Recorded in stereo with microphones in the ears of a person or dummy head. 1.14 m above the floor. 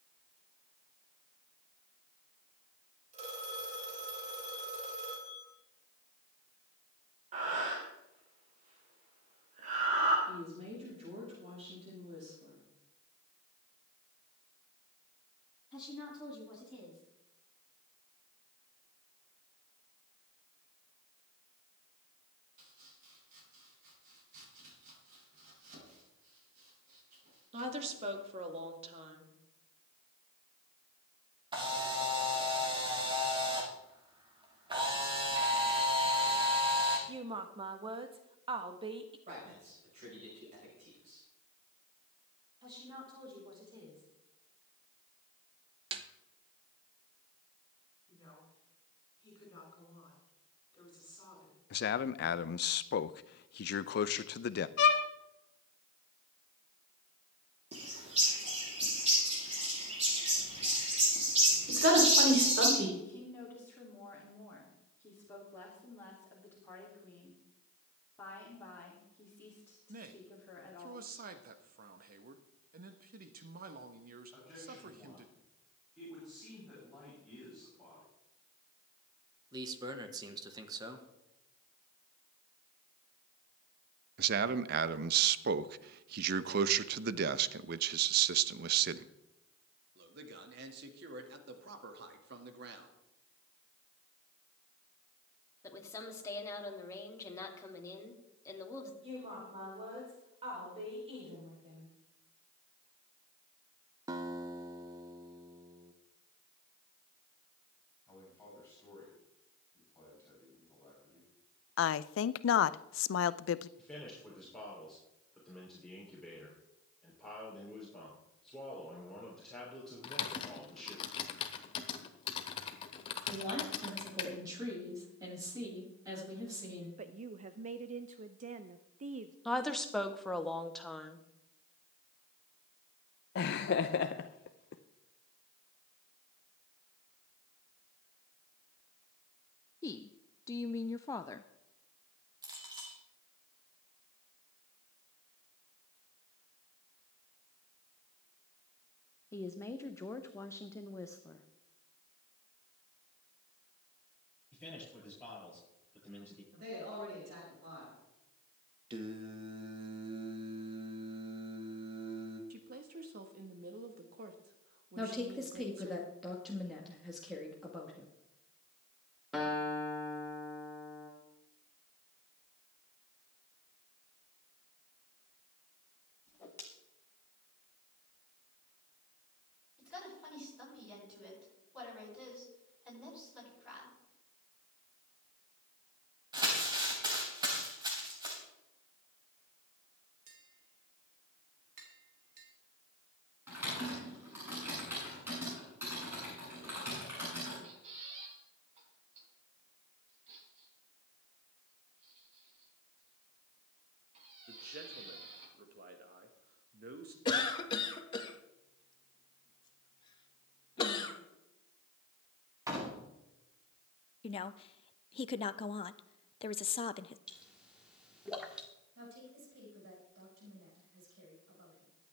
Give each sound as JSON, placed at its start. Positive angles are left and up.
{"t": 3.1, "sound": "a phone ringing", "side_deg": -40, "distance_m": 4.0}
{"t": 7.3, "sound": "breathing", "side_deg": -45, "distance_m": 3.0}
{"t": 10.3, "sound": "a woman speaking", "side_deg": -40, "distance_m": 6.0}
{"t": 15.7, "sound": "a woman speaking", "side_deg": 0, "distance_m": 7.0}
{"t": 22.6, "sound": "chopping", "side_deg": -50, "distance_m": 6.0}
{"t": 27.5, "sound": "a woman speaking", "side_deg": -35, "distance_m": 2.0}
{"t": 31.5, "sound": "a camera shutter", "side_deg": -30, "distance_m": 2.0}
{"t": 37.1, "sound": "a woman speaking", "side_deg": -30, "distance_m": 1.2}
{"t": 39.3, "sound": "a man speaking", "side_deg": -45, "distance_m": 5.0}
{"t": 42.6, "sound": "a woman speaking", "side_deg": -25, "distance_m": 4.0}
{"t": 45.9, "sound": "a snare drum", "side_deg": -35, "distance_m": 0.8}
{"t": 48.1, "sound": "a woman speaking", "side_deg": 25, "distance_m": 7.0}
{"t": 51.7, "sound": "a man speaking", "side_deg": 60, "distance_m": 0.6}
{"t": 54.8, "sound": "a violin", "side_deg": 70, "distance_m": 1.5}
{"t": 57.7, "sound": "a bird", "side_deg": -40, "distance_m": 3.0}
{"t": 61.7, "sound": "a woman speaking", "side_deg": -65, "distance_m": 3.5}
{"t": 63.0, "sound": "a woman speaking", "side_deg": 15, "distance_m": 3.0}
{"t": 69.9, "sound": "a man speaking", "side_deg": -55, "distance_m": 1.1}
{"t": 74.3, "sound": "a man speaking", "side_deg": -5, "distance_m": 8.0}
{"t": 79.5, "sound": "a man speaking", "side_deg": -20, "distance_m": 1.2}
{"t": 84.2, "sound": "a man speaking", "side_deg": -60, "distance_m": 0.7}
{"t": 90.0, "sound": "a man speaking", "side_deg": -60, "distance_m": 2.0}
{"t": 95.6, "sound": "a woman speaking", "side_deg": 20, "distance_m": 2.5}
{"t": 99.0, "sound": "a woman speaking", "side_deg": -35, "distance_m": 4.0}
{"t": 104.1, "sound": "a guitar", "side_deg": -20, "distance_m": 0.7}
{"t": 108.1, "sound": "a man speaking", "side_deg": 15, "distance_m": 9.0}
{"t": 111.8, "sound": "a woman speaking", "side_deg": 80, "distance_m": 0.5}
{"t": 113.8, "sound": "a man speaking", "side_deg": 10, "distance_m": 3.0}
{"t": 120.0, "sound": "typing on a keyboard", "side_deg": 35, "distance_m": 1.2}
{"t": 123.3, "sound": "a woman speaking", "side_deg": -20, "distance_m": 6.5}
{"t": 127.0, "sound": "a woman speaking", "side_deg": -45, "distance_m": 0.5}
{"t": 129.4, "sound": "a woman speaking", "side_deg": 0, "distance_m": 0.9}
{"t": 133.3, "sound": "laughter", "side_deg": 65, "distance_m": 0.6}
{"t": 139.8, "sound": "a woman speaking", "side_deg": 15, "distance_m": 0.6}
{"t": 142.4, "sound": "a clink", "side_deg": -25, "distance_m": 2.0}
{"t": 149.3, "sound": "a woman speaking", "side_deg": 15, "distance_m": 0.8}
{"t": 154.5, "sound": "a man speaking", "side_deg": 10, "distance_m": 8.0}
{"t": 156.5, "sound": "a man speaking", "side_deg": -60, "distance_m": 5.5}
{"t": 158.9, "sound": "singing", "side_deg": -30, "distance_m": 1.4}
{"t": 162.5, "sound": "a woman speaking", "side_deg": -55, "distance_m": 1.4}
{"t": 165.0, "sound": "a woman speaking", "side_deg": 0, "distance_m": 1.6}
{"t": 169.3, "sound": "a guitar", "side_deg": -5, "distance_m": 3.0}
{"t": 176.3, "sound": "a whoosh", "side_deg": 15, "distance_m": 1.5}
{"t": 179.8, "sound": "a woman speaking", "side_deg": -5, "distance_m": 9.0}
{"t": 186.3, "sound": "crumpling", "side_deg": -25, "distance_m": 3.0}
{"t": 190.3, "sound": "tapping", "side_deg": -50, "distance_m": 3.0}
{"t": 193.5, "sound": "typing on a keyboard", "side_deg": -15, "distance_m": 8.0}
{"t": 197.6, "sound": "a squeak", "side_deg": -40, "distance_m": 3.0}
{"t": 204.5, "sound": "a man speaking", "side_deg": -55, "distance_m": 1.6}
{"t": 207.2, "sound": "a cough", "side_deg": 30, "distance_m": 1.7}
{"t": 212.7, "sound": "a door slam", "side_deg": -20, "distance_m": 2.0}
{"t": 214.2, "sound": "a woman speaking", "side_deg": 30, "distance_m": 0.6}
{"t": 217.3, "sound": "a pop", "side_deg": -5, "distance_m": 1.8}
{"t": 218.9, "sound": "a woman speaking", "side_deg": -75, "distance_m": 5.5}